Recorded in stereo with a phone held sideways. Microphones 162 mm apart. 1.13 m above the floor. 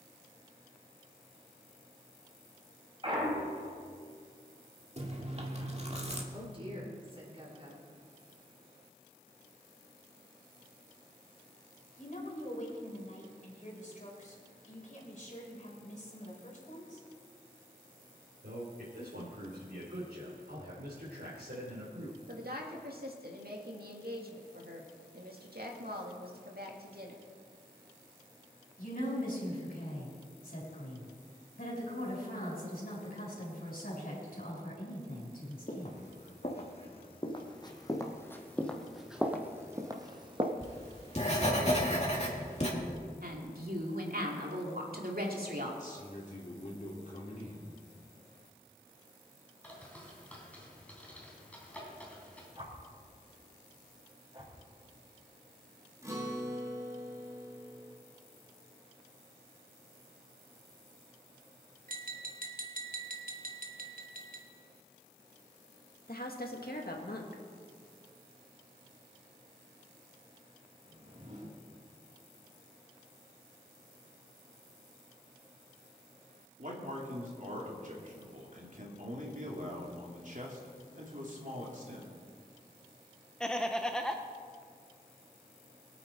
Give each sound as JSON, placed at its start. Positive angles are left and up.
{"t": 3.0, "sound": "a clunk", "side_deg": -35, "distance_m": 3.0}
{"t": 5.0, "sound": "chewing", "side_deg": -40, "distance_m": 1.9}
{"t": 6.3, "sound": "a woman speaking", "side_deg": -35, "distance_m": 4.0}
{"t": 11.9, "sound": "a woman speaking", "side_deg": 50, "distance_m": 4.0}
{"t": 18.4, "sound": "a man speaking", "side_deg": -80, "distance_m": 3.5}
{"t": 22.3, "sound": "a woman speaking", "side_deg": -70, "distance_m": 2.5}
{"t": 28.8, "sound": "a woman speaking", "side_deg": 65, "distance_m": 4.5}
{"t": 35.7, "sound": "footsteps", "side_deg": 50, "distance_m": 3.0}
{"t": 40.6, "sound": "writing", "side_deg": 45, "distance_m": 2.5}
{"t": 43.2, "sound": "a woman speaking", "side_deg": -70, "distance_m": 2.5}
{"t": 45.8, "sound": "a man speaking", "side_deg": 55, "distance_m": 3.5}
{"t": 49.6, "sound": "a bird", "side_deg": 10, "distance_m": 3.5}
{"t": 52.6, "sound": "a whoosh", "side_deg": -35, "distance_m": 4.5}
{"t": 56.0, "sound": "a guitar", "side_deg": -20, "distance_m": 2.0}
{"t": 61.9, "sound": "tapping", "side_deg": -60, "distance_m": 1.6}
{"t": 66.1, "sound": "a woman speaking", "side_deg": 70, "distance_m": 2.0}
{"t": 70.8, "sound": "a whoosh", "side_deg": -45, "distance_m": 2.0}
{"t": 76.6, "sound": "a man speaking", "side_deg": -55, "distance_m": 3.0}
{"t": 83.4, "sound": "laughter", "side_deg": 5, "distance_m": 0.7}